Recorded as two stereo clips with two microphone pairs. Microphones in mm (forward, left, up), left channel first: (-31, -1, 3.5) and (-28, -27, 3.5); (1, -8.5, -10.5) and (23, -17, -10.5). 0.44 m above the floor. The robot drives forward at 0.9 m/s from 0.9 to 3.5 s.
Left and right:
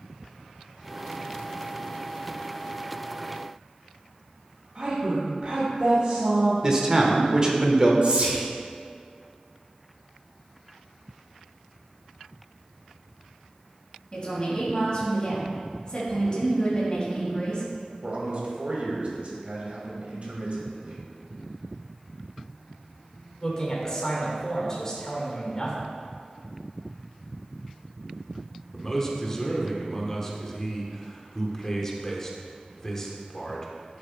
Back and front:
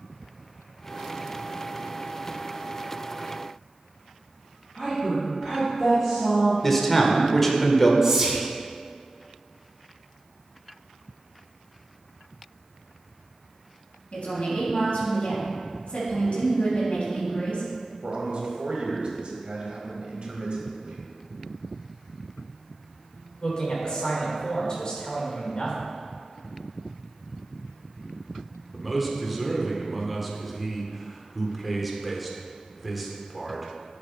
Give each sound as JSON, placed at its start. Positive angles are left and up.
{"t": 4.8, "sound": "a woman speaking", "azimuth_deg": -120, "distance_m": 2.5}
{"t": 6.6, "sound": "a man speaking", "azimuth_deg": -125, "distance_m": 1.2}
{"t": 8.0, "sound": "whispering", "azimuth_deg": -85, "distance_m": 2.0}
{"t": 14.1, "sound": "a woman speaking", "azimuth_deg": 150, "distance_m": 3.0}
{"t": 18.0, "sound": "a man speaking", "azimuth_deg": -55, "distance_m": 1.9}
{"t": 23.4, "sound": "a man speaking", "azimuth_deg": 150, "distance_m": 1.5}
{"t": 28.7, "sound": "a man speaking", "azimuth_deg": 60, "distance_m": 1.0}